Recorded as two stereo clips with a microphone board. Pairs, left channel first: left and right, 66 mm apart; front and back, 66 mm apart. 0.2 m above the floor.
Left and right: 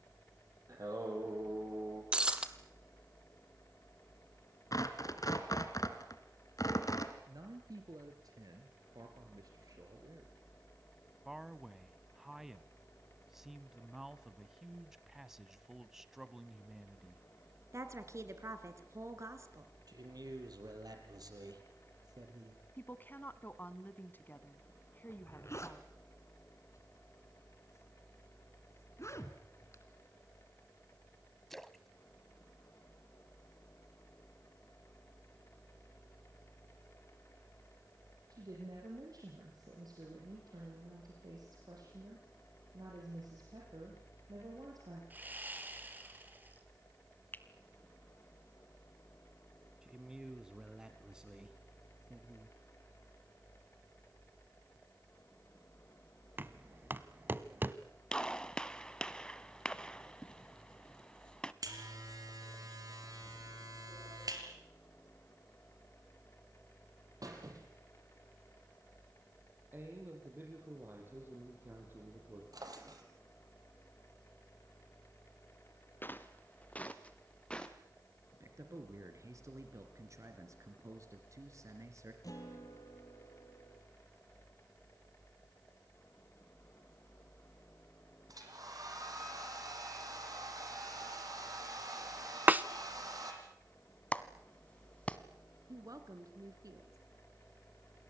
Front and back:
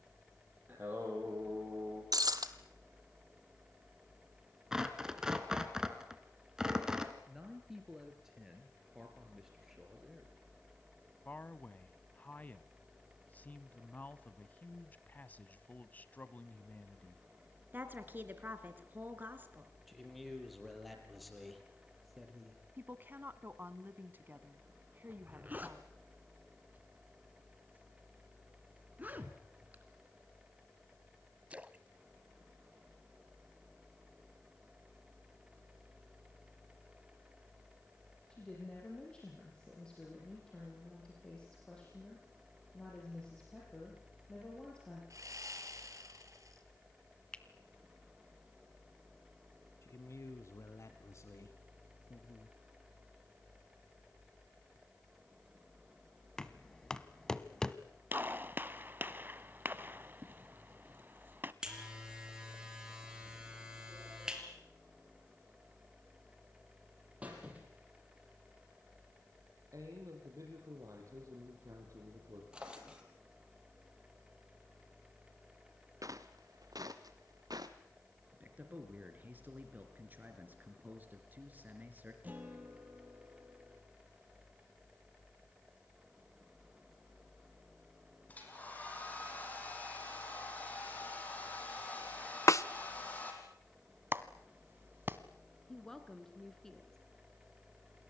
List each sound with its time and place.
0.7 s singing: 120° right, 9 m
2.1 s breaking glass: 165° right, 1.4 m
4.7 s tearing paper: 100° left, 2 m
7.3 s a man speaking: 100° right, 3 m
11.2 s a man speaking: 15° right, 1.1 m
17.7 s a woman speaking: 125° right, 3 m
19.9 s a man speaking: 90° right, 5 m
22.8 s a woman speaking: 135° left, 1.5 m
25.1 s a zipper: 120° left, 2 m
31.5 s a splash: 170° left, 0.9 m
38.3 s a woman speaking: 80° right, 7 m
45.1 s sawing: 150° right, 3 m
47.3 s a finger snap: 60° left, 1.5 m
49.8 s a man speaking: 15° right, 1.4 m
56.4 s knocking: 70° right, 1.2 m
58.1 s a gunshot: 155° left, 0.8 m
61.6 s a buzzer: 105° right, 4.5 m
67.2 s a squeak: 110° right, 5.5 m
69.7 s a man speaking: 145° right, 6 m
72.5 s a drawer: 105° right, 3.5 m
76.0 s footsteps: 150° left, 1.8 m; by 77.8 s 165° left, 3 m
78.3 s a man speaking: 120° right, 3 m
82.2 s a guitar: 115° left, 3.5 m
88.3 s a hair dryer: 65° right, 5 m
92.5 s a snare drum: 30° right, 0.5 m
94.1 s a clap: 150° left, 1.3 m
95.7 s a woman speaking: 85° right, 2.5 m